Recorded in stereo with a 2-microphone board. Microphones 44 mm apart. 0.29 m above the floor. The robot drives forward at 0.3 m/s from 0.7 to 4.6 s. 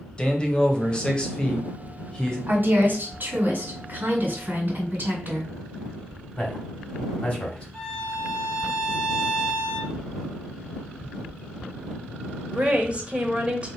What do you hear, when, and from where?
0.2 s a man speaking: 20° left (ahead or behind), 1.0 m; by 2.4 s 15° left (ahead or behind), 1.2 m
2.5 s a woman speaking: 50° right (ahead or behind), 1.9 m; by 5.5 s 40° right (ahead or behind), 2 m
6.4 s a man speaking: 25° left (ahead or behind), 1.6 m
7.7 s a violin: 15° left (ahead or behind), 1.1 m
12.5 s a woman speaking: 25° right (ahead or behind), 0.9 m